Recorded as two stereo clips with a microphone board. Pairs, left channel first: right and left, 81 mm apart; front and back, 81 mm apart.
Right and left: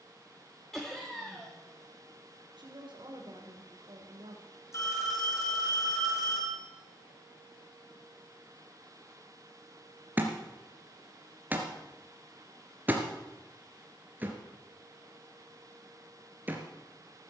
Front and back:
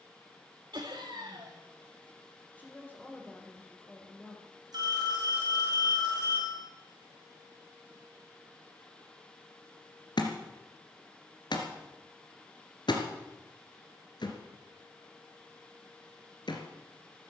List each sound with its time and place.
0.7 s laughter: straight behind, 2 m
2.6 s a woman speaking: 70° left, 3.5 m
4.7 s a phone ringing: 140° right, 7 m
10.2 s a thud: 25° left, 2.5 m